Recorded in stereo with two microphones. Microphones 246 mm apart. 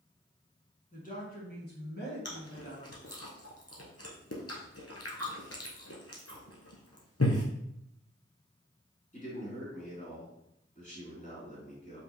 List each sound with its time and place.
0.9 s a woman speaking: 35° left (ahead or behind), 2.0 m; by 3.2 s 45° left (ahead or behind), 1.9 m
2.2 s chewing: 70° left (ahead or behind), 1.1 m
9.1 s a man speaking: 30° left (ahead or behind), 2.5 m